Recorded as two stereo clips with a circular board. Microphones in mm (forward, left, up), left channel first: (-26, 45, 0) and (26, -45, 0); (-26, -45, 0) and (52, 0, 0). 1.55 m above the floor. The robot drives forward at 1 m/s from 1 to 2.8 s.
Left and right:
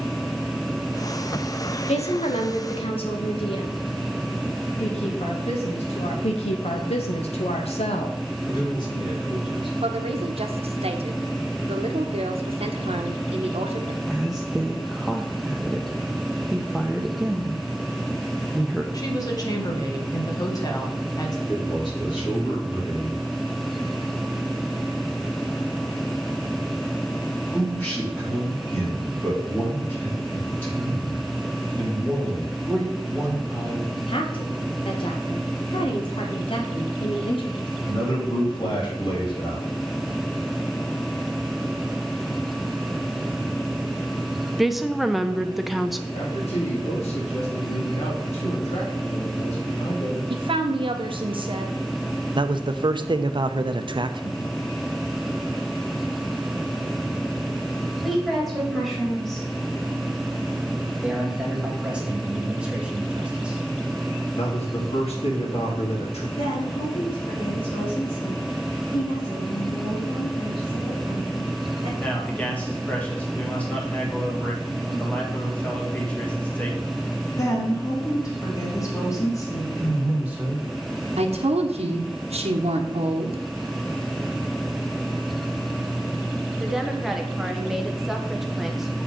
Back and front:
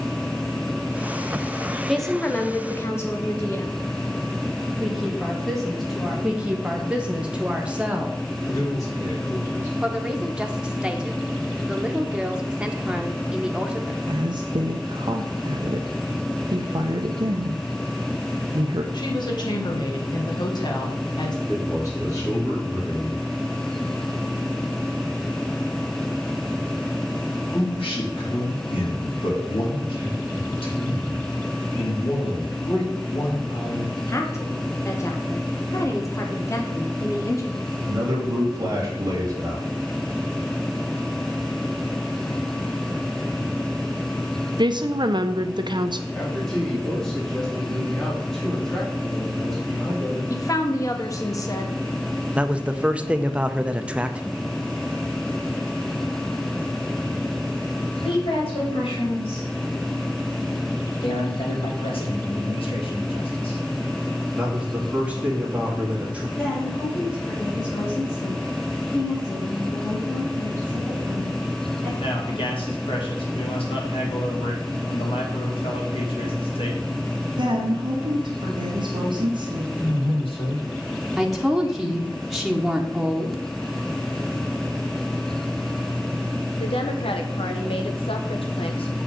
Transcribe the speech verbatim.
Based on the members of the Council of Media, we keep our business to our we keep our business to ourselves. For the reason just stated, the little girls were sent home in the autumn. As they caught her, he fired again. And her she was a chambermaid in the hotel at it was a silver ribbon. Who should come in but one woman with one eye? Captain, said Jackson, cutting his part exactly in the interview. Another blue flash blazed out. Basin remembered the council. After two people suggested moving out too attractive. He found the others and said, that was the first thing about her that attracted me. Please answer your impressions. They are better off resting in the administration presence. That was the first thing about her that attracted me. Then, hoping Terriers wasn't safe. We have to learn to know what to Now, the gas is precious. We must not haggle over it, and the life of a fellow creature is at stake. Then, hoping Terriers wasn't safe. I told you she weren't old. The Democratic Party made itself its pledge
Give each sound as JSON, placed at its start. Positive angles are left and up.
{"t": 1.9, "sound": "a woman speaking", "azimuth_deg": 120, "distance_m": 0.9}
{"t": 4.8, "sound": "a woman speaking", "azimuth_deg": 120, "distance_m": 1.7}
{"t": 6.2, "sound": "a woman speaking", "azimuth_deg": 110, "distance_m": 0.8}
{"t": 8.5, "sound": "a man speaking", "azimuth_deg": 160, "distance_m": 3.5}
{"t": 9.8, "sound": "a woman speaking", "azimuth_deg": -50, "distance_m": 1.0}
{"t": 14.1, "sound": "a woman speaking", "azimuth_deg": 25, "distance_m": 0.7}
{"t": 18.9, "sound": "a woman speaking", "azimuth_deg": 175, "distance_m": 1.7}
{"t": 21.5, "sound": "a man speaking", "azimuth_deg": 160, "distance_m": 4.0}
{"t": 27.5, "sound": "a man speaking", "azimuth_deg": -165, "distance_m": 3.0}
{"t": 34.1, "sound": "a woman speaking", "azimuth_deg": 155, "distance_m": 0.9}
{"t": 37.9, "sound": "a man speaking", "azimuth_deg": 80, "distance_m": 2.5}
{"t": 44.6, "sound": "a woman speaking", "azimuth_deg": 30, "distance_m": 0.6}
{"t": 46.1, "sound": "a man speaking", "azimuth_deg": 125, "distance_m": 3.0}
{"t": 50.3, "sound": "a woman speaking", "azimuth_deg": -95, "distance_m": 1.1}
{"t": 52.4, "sound": "a man speaking", "azimuth_deg": -45, "distance_m": 0.6}
{"t": 58.0, "sound": "a woman speaking", "azimuth_deg": -150, "distance_m": 3.0}
{"t": 61.0, "sound": "a man speaking", "azimuth_deg": -140, "distance_m": 2.0}
{"t": 64.4, "sound": "a man speaking", "azimuth_deg": 105, "distance_m": 2.5}
{"t": 66.4, "sound": "a woman speaking", "azimuth_deg": 150, "distance_m": 3.5}
{"t": 72.0, "sound": "a man speaking", "azimuth_deg": -165, "distance_m": 2.5}
{"t": 77.4, "sound": "a woman speaking", "azimuth_deg": 60, "distance_m": 1.8}
{"t": 79.8, "sound": "a man speaking", "azimuth_deg": -135, "distance_m": 2.5}
{"t": 81.2, "sound": "a woman speaking", "azimuth_deg": -60, "distance_m": 1.0}
{"t": 86.6, "sound": "a woman speaking", "azimuth_deg": -145, "distance_m": 1.1}